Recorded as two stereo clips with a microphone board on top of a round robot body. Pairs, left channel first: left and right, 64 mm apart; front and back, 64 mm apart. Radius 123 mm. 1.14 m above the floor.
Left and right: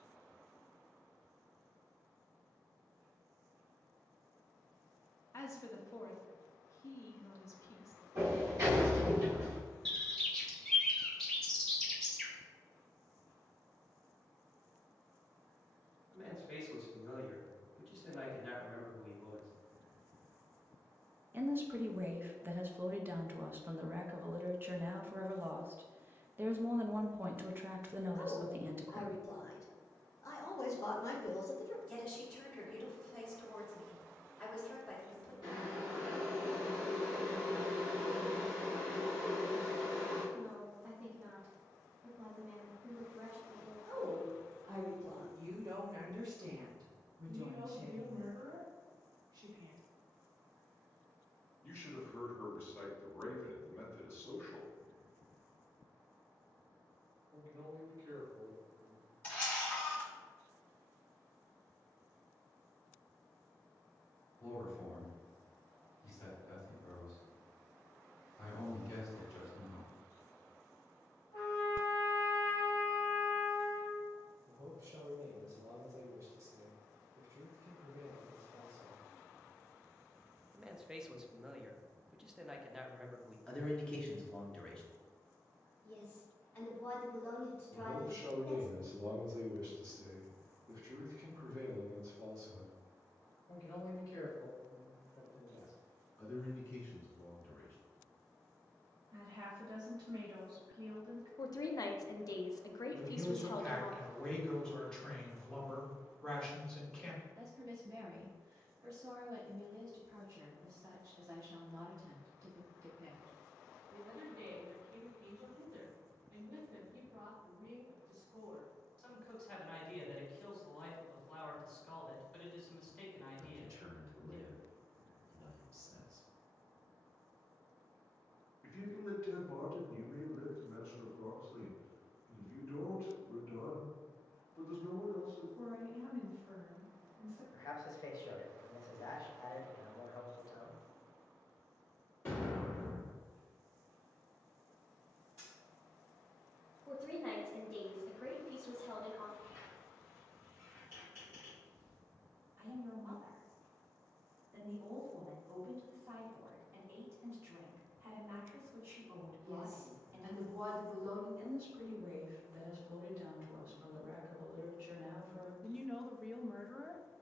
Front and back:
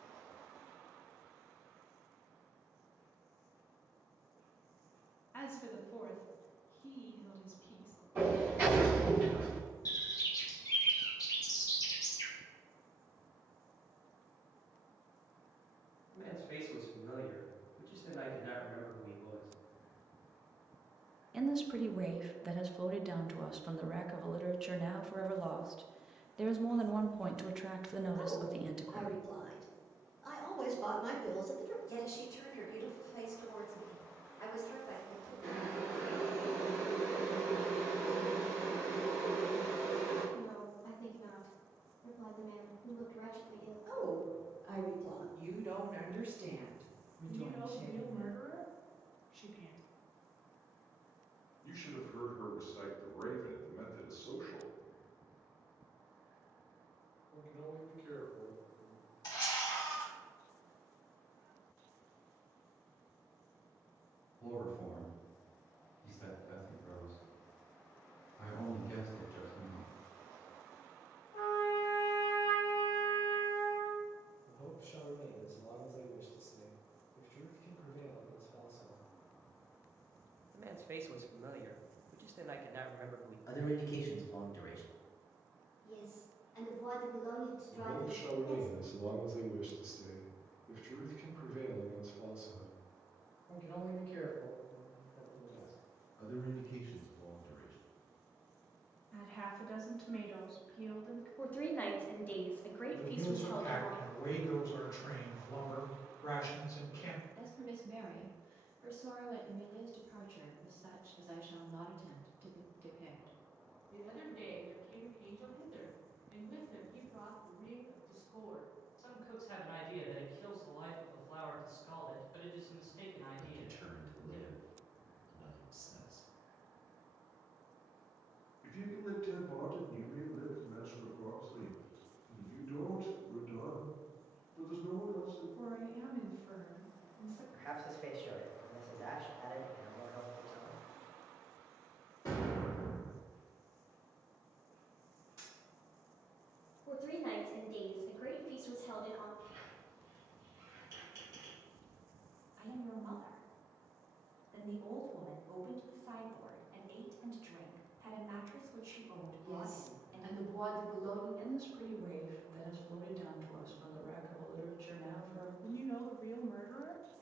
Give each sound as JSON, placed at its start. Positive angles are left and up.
{"t": 5.3, "sound": "a woman speaking", "azimuth_deg": 55, "distance_m": 0.8}
{"t": 8.2, "sound": "a sliding door", "azimuth_deg": -125, "distance_m": 1.7}
{"t": 9.8, "sound": "a bird", "azimuth_deg": 10, "distance_m": 0.8}
{"t": 16.1, "sound": "a man speaking", "azimuth_deg": 15, "distance_m": 1.5}
{"t": 21.3, "sound": "a woman speaking", "azimuth_deg": -100, "distance_m": 0.6}
{"t": 28.1, "sound": "a woman speaking", "azimuth_deg": 90, "distance_m": 0.8}
{"t": 31.9, "sound": "a woman speaking", "azimuth_deg": 30, "distance_m": 1.6}
{"t": 35.4, "sound": "boiling", "azimuth_deg": 105, "distance_m": 0.7}
{"t": 40.3, "sound": "a woman speaking", "azimuth_deg": -15, "distance_m": 0.7}
{"t": 43.9, "sound": "a woman speaking", "azimuth_deg": -130, "distance_m": 1.7}
{"t": 45.4, "sound": "a woman speaking", "azimuth_deg": -115, "distance_m": 0.9}
{"t": 47.3, "sound": "a woman speaking", "azimuth_deg": -90, "distance_m": 0.9}
{"t": 51.6, "sound": "a man speaking", "azimuth_deg": 35, "distance_m": 1.3}
{"t": 57.3, "sound": "a man speaking", "azimuth_deg": -110, "distance_m": 1.7}
{"t": 59.2, "sound": "a camera shutter", "azimuth_deg": 30, "distance_m": 1.5}
{"t": 64.4, "sound": "a man speaking", "azimuth_deg": 60, "distance_m": 1.7}
{"t": 71.3, "sound": "a trumpet", "azimuth_deg": 55, "distance_m": 1.4}
{"t": 74.5, "sound": "a man speaking", "azimuth_deg": -55, "distance_m": 0.8}
{"t": 80.5, "sound": "a man speaking", "azimuth_deg": -165, "distance_m": 0.5}
{"t": 83.5, "sound": "a man speaking", "azimuth_deg": 15, "distance_m": 1.0}
{"t": 85.8, "sound": "a woman speaking", "azimuth_deg": 30, "distance_m": 2.0}
{"t": 87.7, "sound": "a man speaking", "azimuth_deg": -110, "distance_m": 1.9}
{"t": 93.5, "sound": "a man speaking", "azimuth_deg": 55, "distance_m": 1.5}
{"t": 96.2, "sound": "a man speaking", "azimuth_deg": 35, "distance_m": 1.8}
{"t": 99.1, "sound": "a woman speaking", "azimuth_deg": -85, "distance_m": 1.1}
{"t": 101.4, "sound": "a woman speaking", "azimuth_deg": 65, "distance_m": 0.5}
{"t": 102.9, "sound": "a man speaking", "azimuth_deg": 10, "distance_m": 1.4}
{"t": 107.3, "sound": "a woman speaking", "azimuth_deg": -130, "distance_m": 1.4}
{"t": 113.9, "sound": "a woman speaking", "azimuth_deg": -110, "distance_m": 1.8}
{"t": 119.0, "sound": "a man speaking", "azimuth_deg": 20, "distance_m": 1.9}
{"t": 123.4, "sound": "a man speaking", "azimuth_deg": -130, "distance_m": 2.0}
{"t": 128.6, "sound": "a man speaking", "azimuth_deg": 50, "distance_m": 1.4}
{"t": 135.6, "sound": "a woman speaking", "azimuth_deg": -160, "distance_m": 1.4}
{"t": 137.5, "sound": "a man speaking", "azimuth_deg": 95, "distance_m": 0.8}
{"t": 142.2, "sound": "an explosion", "azimuth_deg": 35, "distance_m": 1.6}
{"t": 145.4, "sound": "a dropped coin", "azimuth_deg": -145, "distance_m": 1.5}
{"t": 146.9, "sound": "a woman speaking", "azimuth_deg": 10, "distance_m": 0.6}
{"t": 149.4, "sound": "a squeak", "azimuth_deg": -155, "distance_m": 1.5}
{"t": 152.6, "sound": "a woman speaking", "azimuth_deg": -140, "distance_m": 1.1}
{"t": 159.4, "sound": "a woman speaking", "azimuth_deg": -145, "distance_m": 1.8}
{"t": 161.4, "sound": "a woman speaking", "azimuth_deg": -145, "distance_m": 1.9}
{"t": 165.6, "sound": "a woman speaking", "azimuth_deg": 0, "distance_m": 0.6}